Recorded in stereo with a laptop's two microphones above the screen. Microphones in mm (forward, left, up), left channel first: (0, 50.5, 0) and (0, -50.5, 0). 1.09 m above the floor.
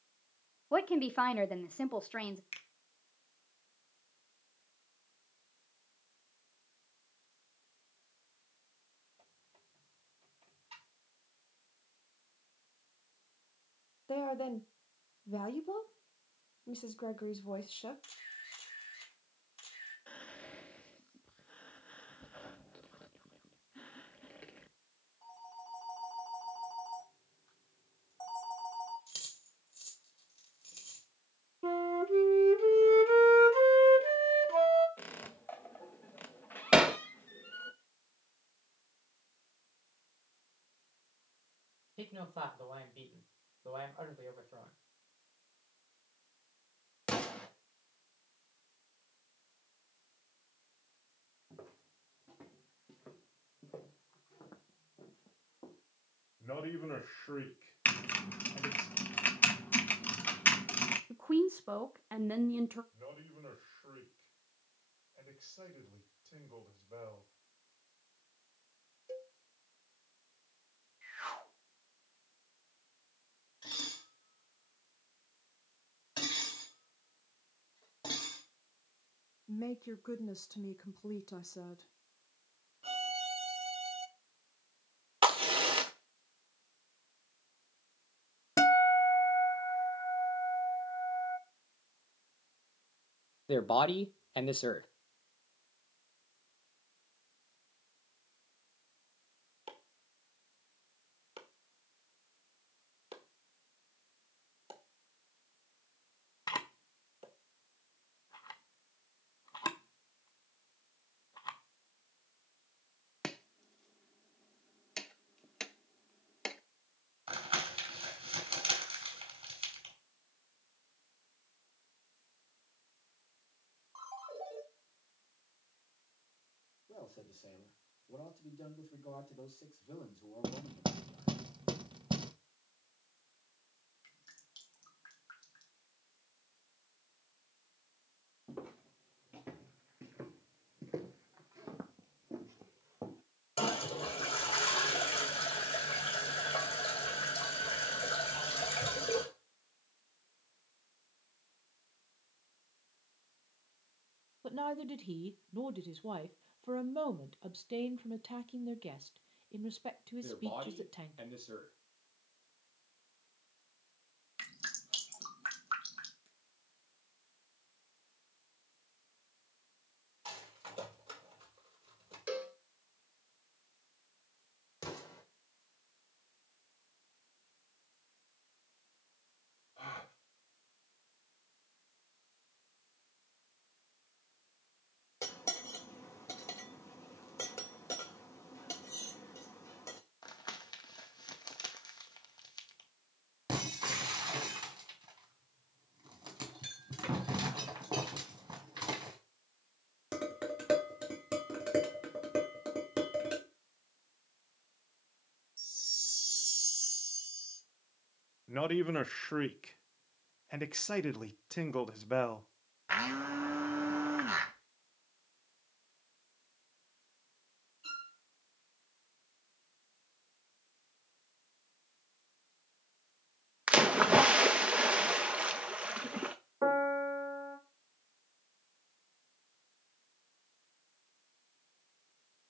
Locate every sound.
0.7 s a woman speaking: 15° left (ahead or behind), 0.9 m
2.5 s a finger snap: 75° left (ahead or behind), 0.9 m
9.2 s a squeak: 80° right, 1.3 m
14.1 s a woman speaking: 60° left (ahead or behind), 0.8 m
18.0 s a camera shutter: 75° left (ahead or behind), 2.5 m
20.1 s whispering: 15° left (ahead or behind), 0.8 m
25.2 s a phone ringing: 50° left (ahead or behind), 2 m
29.1 s keys jangling: 80° left, 3 m
31.6 s a flute: 70° right (ahead or behind), 1.2 m
35.0 s a squeak: 20° left (ahead or behind), 0.7 m
36.7 s hammering: 10° right (ahead or behind), 1.1 m
42.0 s a man speaking: 85° right, 4 m
47.1 s an explosion: 10° left (ahead or behind), 1.7 m
51.5 s footsteps: 40° right (ahead or behind), 2.5 m; by 55.8 s 70° left (ahead or behind), 3.5 m
56.4 s a man speaking: 35° left (ahead or behind), 2.5 m
57.9 s typing on a keyboard: 15° left (ahead or behind), 0.7 m
61.1 s a woman speaking: 20° right (ahead or behind), 0.7 m
62.9 s a man speaking: 80° right, 4.5 m
69.1 s a cowbell: 35° right (ahead or behind), 1.0 m
71.0 s a whoosh: 15° right (ahead or behind), 1.6 m
73.6 s dishes clattering: 50° left (ahead or behind), 3 m
79.5 s a woman speaking: 35° left (ahead or behind), 0.8 m
82.8 s a violin: 85° right, 0.5 m
85.2 s a crack: 60° right (ahead or behind), 1.1 m
88.6 s a guitar: 30° left (ahead or behind), 0.6 m
93.5 s a man speaking: 60° left (ahead or behind), 0.6 m
99.7 s chopping: 75° right (ahead or behind), 1.7 m
106.5 s a camera shutter: 45° left (ahead or behind), 1.0 m
113.2 s chopping: 5° left (ahead or behind), 0.7 m
117.3 s crumpling: 70° right (ahead or behind), 4.5 m
124.0 s a ringtone: 70° right (ahead or behind), 4 m
126.9 s a man speaking: 80° left, 3 m
130.4 s knocking: 55° right (ahead or behind), 0.8 m
134.0 s dripping: 50° left (ahead or behind), 2 m
138.5 s footsteps: 15° right (ahead or behind), 2.0 m; by 143.2 s 30° right (ahead or behind), 1.9 m
143.6 s a toilet flushing: 85° left, 3.5 m
154.4 s a woman speaking: 70° right (ahead or behind), 0.8 m
160.2 s a man speaking: 60° right (ahead or behind), 1.5 m
164.4 s dripping: 70° right (ahead or behind), 1.7 m
170.2 s a rattle: 75° right (ahead or behind), 4.5 m
172.3 s a cowbell: 15° right (ahead or behind), 0.8 m
174.8 s an explosion: 40° left (ahead or behind), 2.5 m
179.8 s a gasp: 80° left, 1.5 m
185.2 s cutlery clinking: 25° left (ahead or behind), 0.8 m
190.2 s crumpling: 40° left (ahead or behind), 0.7 m
193.5 s breaking glass: 50° right (ahead or behind), 1.5 m
200.1 s dishes clattering: 10° right (ahead or behind), 2 m
205.6 s a chime: 70° right (ahead or behind), 2 m
208.5 s a man speaking: 5° left (ahead or behind), 0.5 m
212.9 s a blender: 25° right (ahead or behind), 0.9 m
217.8 s a violin: 80° right, 4 m
223.7 s a splash: 15° right (ahead or behind), 0.6 m
226.6 s a piano: 35° right (ahead or behind), 1.8 m